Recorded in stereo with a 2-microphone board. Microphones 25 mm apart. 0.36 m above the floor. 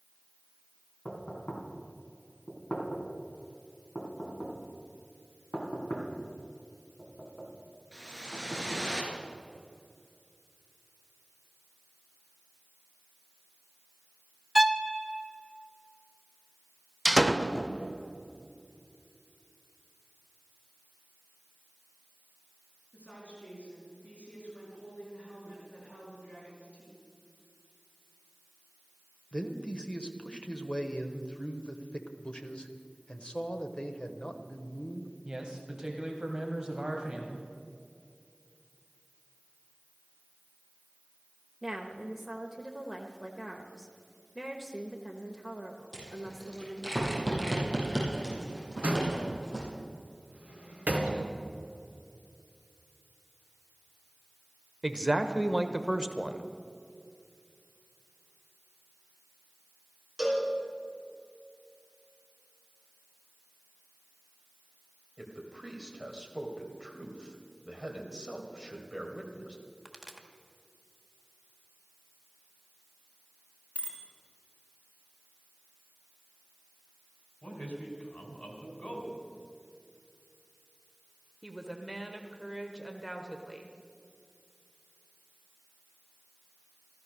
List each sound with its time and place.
1.1 s knocking: 65° left (ahead or behind), 3 m
7.9 s a whoosh: 25° left (ahead or behind), 2.5 m
14.6 s a violin: 20° right (ahead or behind), 0.8 m
17.1 s a door slam: 10° right (ahead or behind), 0.5 m
22.9 s a woman speaking: 75° left (ahead or behind), 6 m
29.3 s a man speaking: 40° left (ahead or behind), 1.1 m
35.2 s a man speaking: 30° right (ahead or behind), 1.6 m
41.6 s a woman speaking: 20° right (ahead or behind), 1.1 m
45.9 s a rattle: 15° left (ahead or behind), 5 m
48.8 s a door slam: 60° right (ahead or behind), 2.5 m
54.8 s a man speaking: 25° right (ahead or behind), 0.9 m
60.2 s a cowbell: 5° right (ahead or behind), 4 m
65.2 s a man speaking: 30° right (ahead or behind), 2.0 m
69.8 s a pop: 5° left (ahead or behind), 1.4 m
73.8 s a bicycle bell: 40° right (ahead or behind), 3 m
77.4 s a man speaking: 60° left (ahead or behind), 3.5 m
81.4 s a woman speaking: 25° right (ahead or behind), 1.0 m